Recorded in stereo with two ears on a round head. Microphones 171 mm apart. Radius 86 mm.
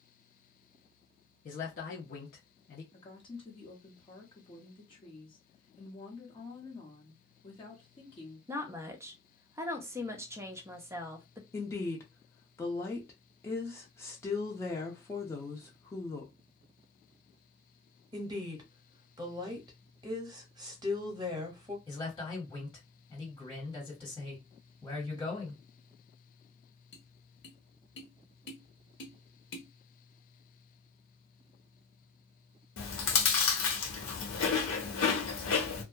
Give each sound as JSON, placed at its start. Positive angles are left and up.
{"t": 1.4, "sound": "a man speaking", "side_deg": 45, "distance_m": 0.7}
{"t": 2.9, "sound": "a woman speaking", "side_deg": 30, "distance_m": 1.2}
{"t": 8.5, "sound": "a woman speaking", "side_deg": -15, "distance_m": 0.6}
{"t": 11.5, "sound": "a woman speaking", "side_deg": 15, "distance_m": 0.5}
{"t": 18.1, "sound": "a woman speaking", "side_deg": -20, "distance_m": 0.8}
{"t": 21.9, "sound": "a man speaking", "side_deg": 25, "distance_m": 1.8}
{"t": 26.9, "sound": "tapping", "side_deg": 60, "distance_m": 0.8}
{"t": 32.8, "sound": "chewing", "side_deg": 75, "distance_m": 0.9}